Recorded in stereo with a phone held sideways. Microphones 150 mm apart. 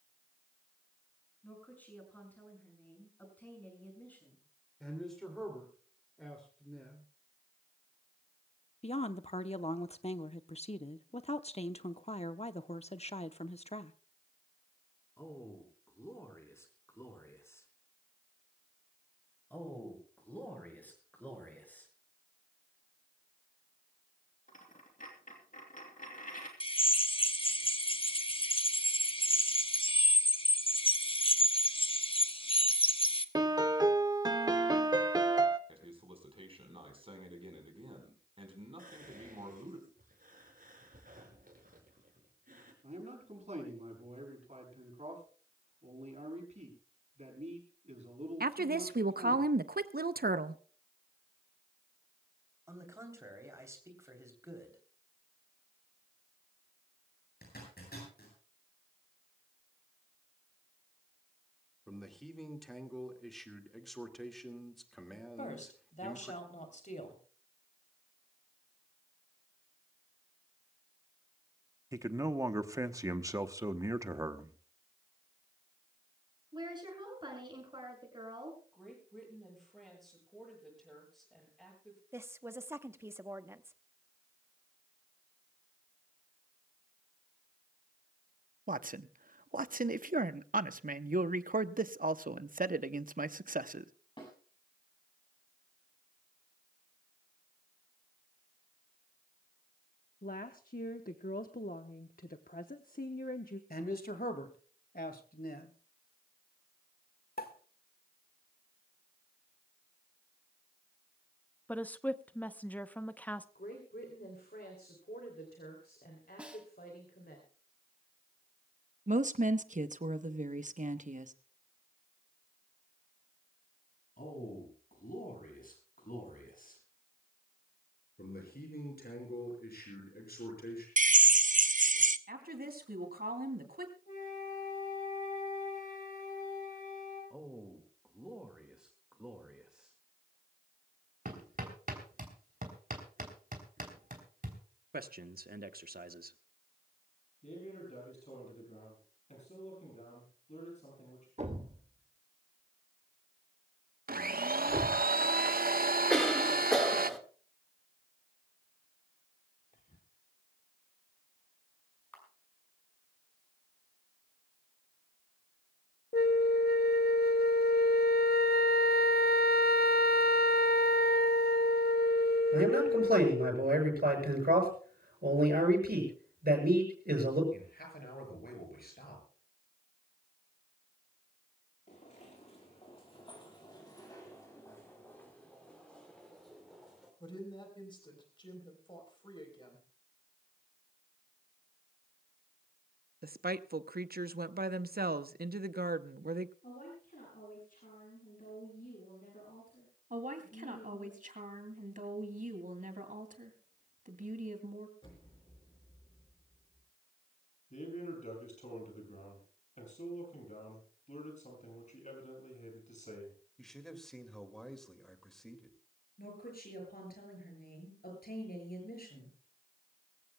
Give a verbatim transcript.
Nor could she, upon telling her name, obtain any admission. And Mister Herbert? Asked Ned. Beyond the party along with Spangler had proceeded, without staying to inquire why the horse had shied from his track. Oh, glorious, glorious. Oh, glorious, glorious. At his solicitation, I sang it again and again, and nothing could be more ludicrous. I am not complaining, my boy, replied Pencroft. Only I repeat, that meat is a little... After this, we will call him the quick little turtle. On the contrary, I speak for his good. From the heaving tangle issued exhortations, commands... First, thou shalt not steal. He could no longer fancy himself so near to her. Where is your home, Bunny? Inquired the girl. Great Britain and France supported the Turks and active... This was a second piece of ordnance. Watson, Watson, if you're an honest man, you'll record this also and set it against my successes. Last year, the girls belonging to the present senior and junior... And Mister Herbert? Asked Ned. But a swift messenger from the castle... Great Britain and France supported the Turks and active fighting commenced. Most men's kits were of the very scantiest. Oh, glorious, glorious. From the heaving tangle issued exhortation. After this, we will call him the quick... Oh, glorious, glorious. Questions and exercises. The aviator dug his toe into the ground, and still looking down, blurted something which... I am not complaining, my boy, replied Pencroft. Only I repeat, that meat is a little... In half an hour the way will be stopped. But in that instant, Jim had fought free again. The spiteful creatures went by themselves into the garden where they... A wife cannot always charm, and though you will never alter. A wife cannot always charm, and though you will never alter. The beauty of mortal... The aviator dug his toe into the ground, and still looking down, blurted something which he evidently hated to say. You should have seen how wisely I proceeded. Nor could she, upon telling her name, obtain any admission.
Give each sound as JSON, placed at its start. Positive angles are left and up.
{"t": 1.4, "sound": "a woman speaking", "side_deg": 10, "distance_m": 6.5}
{"t": 4.8, "sound": "a man speaking", "side_deg": 5, "distance_m": 2.5}
{"t": 8.8, "sound": "a woman speaking", "side_deg": 40, "distance_m": 0.8}
{"t": 15.2, "sound": "a man speaking", "side_deg": 20, "distance_m": 4.0}
{"t": 19.5, "sound": "a man speaking", "side_deg": 10, "distance_m": 6.0}
{"t": 24.5, "sound": "a dropped coin", "side_deg": 55, "distance_m": 2.5}
{"t": 26.6, "sound": "a drill", "side_deg": 35, "distance_m": 0.8}
{"t": 33.4, "sound": "a piano", "side_deg": -25, "distance_m": 0.7}
{"t": 35.7, "sound": "a man speaking", "side_deg": -35, "distance_m": 4.5}
{"t": 38.8, "sound": "whispering", "side_deg": -60, "distance_m": 5.0}
{"t": 42.8, "sound": "a man speaking", "side_deg": -45, "distance_m": 6.5}
{"t": 48.4, "sound": "a woman speaking", "side_deg": -75, "distance_m": 0.6}
{"t": 52.7, "sound": "a man speaking", "side_deg": -20, "distance_m": 3.0}
{"t": 57.4, "sound": "a zipper", "side_deg": 80, "distance_m": 8.5}
{"t": 61.9, "sound": "a man speaking", "side_deg": 0, "distance_m": 2.0}
{"t": 65.4, "sound": "a woman speaking", "side_deg": 50, "distance_m": 3.0}
{"t": 71.9, "sound": "a man speaking", "side_deg": -20, "distance_m": 0.9}
{"t": 76.5, "sound": "a woman speaking", "side_deg": -30, "distance_m": 7.0}
{"t": 78.7, "sound": "a woman speaking", "side_deg": 0, "distance_m": 7.5}
{"t": 82.1, "sound": "a woman speaking", "side_deg": -15, "distance_m": 0.8}
{"t": 88.7, "sound": "a man speaking", "side_deg": -60, "distance_m": 0.7}
{"t": 94.2, "sound": "a snare drum", "side_deg": 30, "distance_m": 7.0}
{"t": 100.2, "sound": "a woman speaking", "side_deg": 65, "distance_m": 0.9}
{"t": 103.7, "sound": "a man speaking", "side_deg": 70, "distance_m": 1.9}
{"t": 107.4, "sound": "a pop", "side_deg": 75, "distance_m": 1.6}
{"t": 111.7, "sound": "a woman speaking", "side_deg": 10, "distance_m": 0.7}
{"t": 113.5, "sound": "a woman speaking", "side_deg": 85, "distance_m": 3.0}
{"t": 116.4, "sound": "a snare drum", "side_deg": -10, "distance_m": 1.7}
{"t": 119.1, "sound": "a woman speaking", "side_deg": -50, "distance_m": 0.9}
{"t": 124.2, "sound": "a man speaking", "side_deg": 65, "distance_m": 6.5}
{"t": 128.2, "sound": "a man speaking", "side_deg": 80, "distance_m": 4.5}
{"t": 131.0, "sound": "a drill", "side_deg": -55, "distance_m": 0.5}
{"t": 132.3, "sound": "a woman speaking", "side_deg": -75, "distance_m": 2.5}
{"t": 134.1, "sound": "a flute", "side_deg": 55, "distance_m": 8.0}
{"t": 137.3, "sound": "a man speaking", "side_deg": -5, "distance_m": 1.9}
{"t": 141.2, "sound": "hammering", "side_deg": -65, "distance_m": 3.5}
{"t": 144.9, "sound": "a man speaking", "side_deg": -70, "distance_m": 0.9}
{"t": 147.4, "sound": "a man speaking", "side_deg": 45, "distance_m": 6.5}
{"t": 151.4, "sound": "a thud", "side_deg": -45, "distance_m": 2.0}
{"t": 154.1, "sound": "a blender", "side_deg": -70, "distance_m": 0.6}
{"t": 156.1, "sound": "a cough", "side_deg": 5, "distance_m": 1.7}
{"t": 159.7, "sound": "whispering", "side_deg": 65, "distance_m": 0.9}
{"t": 162.1, "sound": "a camera shutter", "side_deg": 10, "distance_m": 5.5}
{"t": 166.1, "sound": "a flute", "side_deg": 80, "distance_m": 0.7}
{"t": 172.5, "sound": "a man speaking", "side_deg": -75, "distance_m": 6.0}
{"t": 177.5, "sound": "a man speaking", "side_deg": 80, "distance_m": 7.0}
{"t": 181.9, "sound": "footsteps", "side_deg": 50, "distance_m": 4.0}
{"t": 187.2, "sound": "a woman speaking", "side_deg": 30, "distance_m": 3.5}
{"t": 193.2, "sound": "a woman speaking", "side_deg": -75, "distance_m": 0.7}
{"t": 196.6, "sound": "a woman speaking", "side_deg": 65, "distance_m": 7.5}
{"t": 200.1, "sound": "a woman speaking", "side_deg": -55, "distance_m": 2.5}
{"t": 205.0, "sound": "an explosion", "side_deg": 35, "distance_m": 5.0}
{"t": 207.7, "sound": "a man speaking", "side_deg": 50, "distance_m": 7.0}
{"t": 213.6, "sound": "a man speaking", "side_deg": 5, "distance_m": 2.0}
{"t": 216.2, "sound": "a woman speaking", "side_deg": 75, "distance_m": 7.5}